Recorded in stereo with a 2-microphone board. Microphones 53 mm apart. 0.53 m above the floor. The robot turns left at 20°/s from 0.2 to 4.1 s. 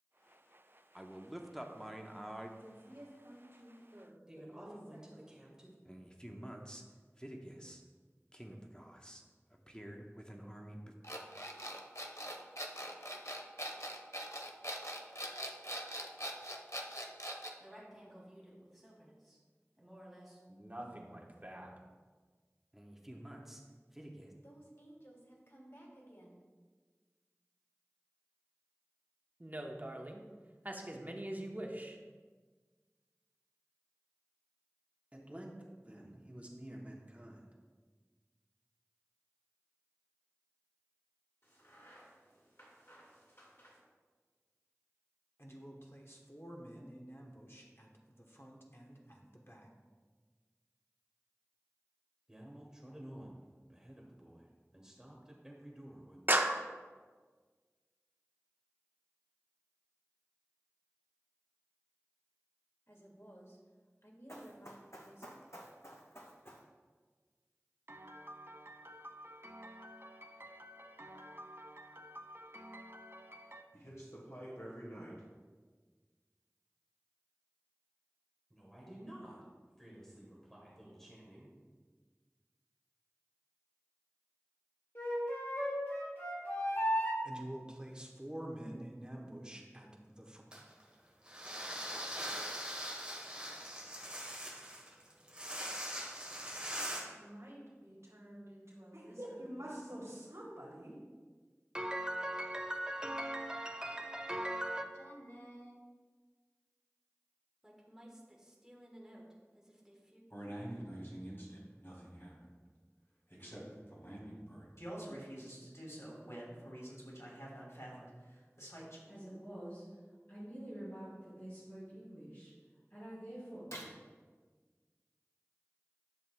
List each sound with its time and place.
0.9 s a man speaking: 5° right (ahead or behind), 0.6 m; by 2.5 s 5° left (ahead or behind), 0.6 m
2.6 s a woman speaking: 40° right, 2.5 m; by 5.3 s 70° right, 2.5 m
4.3 s a woman speaking: 15° right (ahead or behind), 2.5 m
5.8 s a man speaking: 15° left (ahead or behind), 0.8 m
11.0 s an alarm clock: 70° left (ahead or behind), 0.7 m
17.6 s a woman speaking: 5° right (ahead or behind), 3 m
20.5 s a man speaking: 35° right (ahead or behind), 1.2 m
22.7 s a man speaking: 10° right (ahead or behind), 0.8 m
24.4 s a woman speaking: 60° left (ahead or behind), 2.5 m
29.4 s a woman speaking: 35° right (ahead or behind), 0.9 m
35.1 s a man speaking: 30° right (ahead or behind), 1.2 m
41.4 s a crack: 55° left (ahead or behind), 2 m
45.4 s a man speaking: 50° left (ahead or behind), 1.0 m
52.3 s a man speaking: 10° right (ahead or behind), 1.2 m
56.3 s a clap: 40° right (ahead or behind), 0.6 m
62.9 s a woman speaking: 55° left (ahead or behind), 1.5 m
64.3 s running footsteps: 60° left (ahead or behind), 1.8 m; by 66.7 s 50° left (ahead or behind), 1.8 m
67.9 s a piano: 50° right (ahead or behind), 0.5 m
73.7 s a man speaking: 65° left (ahead or behind), 1.9 m
78.5 s a woman speaking: 5° left (ahead or behind), 1.8 m
85.0 s a flute: 45° left (ahead or behind), 1.8 m
87.2 s a man speaking: 20° right (ahead or behind), 1.3 m
90.5 s crumpling: 20° right (ahead or behind), 1.8 m
97.1 s a woman speaking: 65° right (ahead or behind), 2 m
98.9 s a woman speaking: 70° right (ahead or behind), 2 m
101.8 s a piano: 15° right (ahead or behind), 0.5 m
104.9 s a woman speaking: 50° left (ahead or behind), 1.8 m
107.6 s a woman speaking: 10° right (ahead or behind), 1.7 m
110.3 s a man speaking: 45° left (ahead or behind), 3 m
114.8 s a man speaking: 70° left (ahead or behind), 3 m
119.1 s a woman speaking: 45° left (ahead or behind), 3.5 m
123.7 s a gunshot: 70° left (ahead or behind), 1.1 m